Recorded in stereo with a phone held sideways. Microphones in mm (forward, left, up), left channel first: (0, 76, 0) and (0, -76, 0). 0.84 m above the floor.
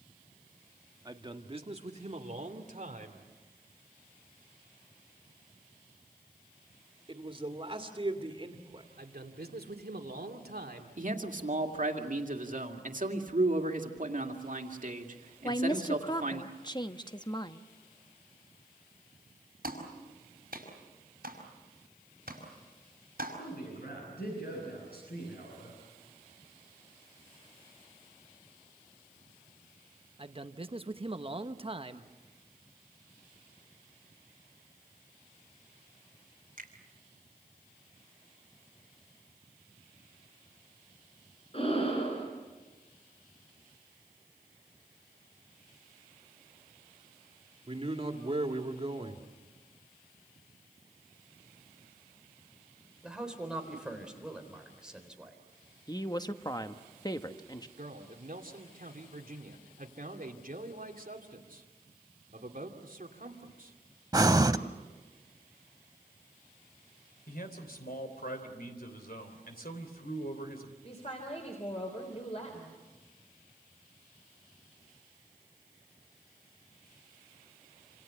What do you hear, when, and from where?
1.1 s a man speaking: 25° right (ahead or behind), 1.4 m; by 3.3 s 55° right (ahead or behind), 3 m
7.1 s a man speaking: 35° right (ahead or behind), 2.0 m
9.0 s a man speaking: 75° right (ahead or behind), 2.5 m
11.0 s a man speaking: 55° right (ahead or behind), 2 m
15.4 s a woman speaking: 25° left (ahead or behind), 0.9 m
19.6 s a clap: 65° right (ahead or behind), 5 m
23.4 s a man speaking: 75° left (ahead or behind), 10 m
30.2 s a man speaking: 35° right (ahead or behind), 1.1 m
36.6 s a finger snap: 60° right (ahead or behind), 3.5 m
41.5 s breathing: 35° left (ahead or behind), 6.5 m
47.7 s a man speaking: 35° right (ahead or behind), 2.0 m
53.0 s a man speaking: 5° right (ahead or behind), 3.5 m
55.9 s a woman speaking: 25° left (ahead or behind), 1.1 m
57.8 s a man speaking: 60° right (ahead or behind), 2.5 m
64.1 s breathing: 25° right (ahead or behind), 0.8 m
67.3 s a man speaking: 65° left (ahead or behind), 3 m
70.8 s a woman speaking: 40° left (ahead or behind), 3.5 m